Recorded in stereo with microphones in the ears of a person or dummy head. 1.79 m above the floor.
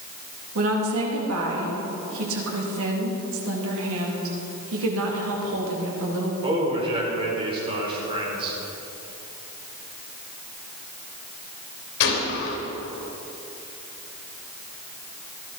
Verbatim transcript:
When on saying goodbye, he took her thin, slender hand, he could not help holding it a little. Oh, ejaculated the astonished friends.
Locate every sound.
0.6 s a woman speaking: 80° right, 3.5 m
6.4 s a man speaking: 30° right (ahead or behind), 5.5 m
12.0 s a gunshot: 65° left (ahead or behind), 3 m